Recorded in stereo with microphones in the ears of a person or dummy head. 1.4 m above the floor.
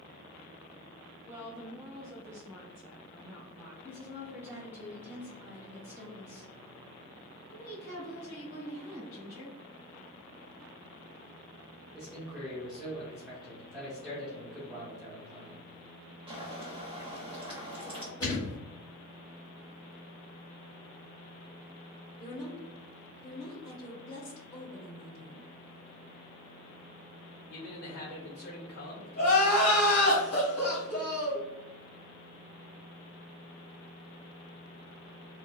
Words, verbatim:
Well, the morals of this mindset are not mine. This is not for its attitude intensified in its stillness. How many taboos are you going to have, Ginger? This inquiry was so unexpected that I stared at him a good while without replying. You're not, you're not at your blessed opening, my dear. You've been in the habit of inserting column? Ah!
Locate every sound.
1.2 s a woman speaking: 10° right (ahead or behind), 0.7 m; by 3.7 s 25° left (ahead or behind), 1.8 m
3.8 s a woman speaking: 10° right (ahead or behind), 0.8 m
7.5 s a woman speaking: 50° left (ahead or behind), 1.8 m
11.9 s a man speaking: centre (ahead or behind), 0.8 m
16.3 s boiling: 20° right (ahead or behind), 0.6 m
18.2 s a thud: 25° left (ahead or behind), 1.5 m
22.2 s a woman speaking: 15° left (ahead or behind), 0.6 m
27.5 s a man speaking: 55° left (ahead or behind), 1.1 m
29.2 s crying: 55° left (ahead or behind), 1.9 m